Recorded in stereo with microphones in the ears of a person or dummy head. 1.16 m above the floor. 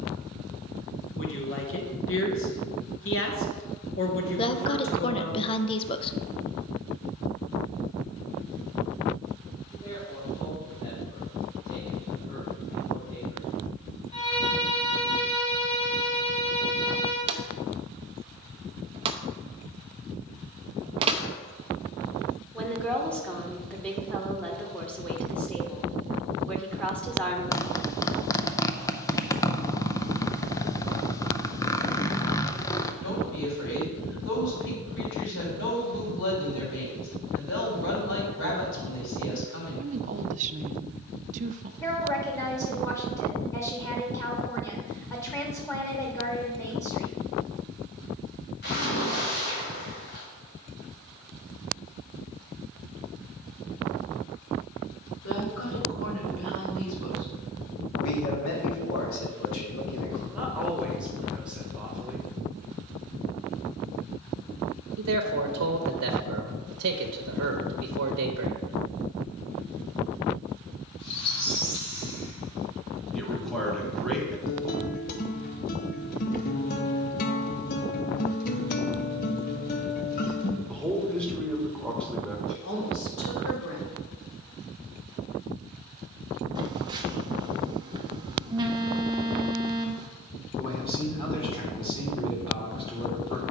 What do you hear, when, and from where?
1.1 s a woman speaking: 55° left (ahead or behind), 1.2 m
4.4 s a woman speaking: 35° left (ahead or behind), 0.6 m
9.7 s a man speaking: 25° left (ahead or behind), 2.5 m
14.1 s a violin: 30° left (ahead or behind), 1.8 m
17.3 s a drawer: 25° right (ahead or behind), 0.7 m
22.5 s a woman speaking: 5° right (ahead or behind), 1.2 m
27.5 s a zipper: 20° left (ahead or behind), 0.5 m
33.0 s a woman speaking: 75° left (ahead or behind), 3.5 m
39.8 s a woman speaking: 35° right (ahead or behind), 0.5 m
41.8 s a woman speaking: 5° left (ahead or behind), 1.6 m
48.6 s a splash: 45° left (ahead or behind), 2.5 m
55.2 s a woman speaking: 70° left (ahead or behind), 3 m
57.9 s a man speaking: 65° left (ahead or behind), 1.8 m
60.3 s a man speaking: 15° right (ahead or behind), 1.0 m
65.0 s a man speaking: 70° right (ahead or behind), 1.0 m
71.0 s a squeak: 35° left (ahead or behind), 2 m
73.1 s a man speaking: 10° left (ahead or behind), 1.5 m
74.5 s a guitar: 50° left (ahead or behind), 0.9 m
80.7 s a man speaking: 5° right (ahead or behind), 1.3 m
82.5 s a woman speaking: 65° left (ahead or behind), 4 m
86.5 s a phone buzzing: 30° right (ahead or behind), 0.5 m
90.6 s a man speaking: 20° left (ahead or behind), 2 m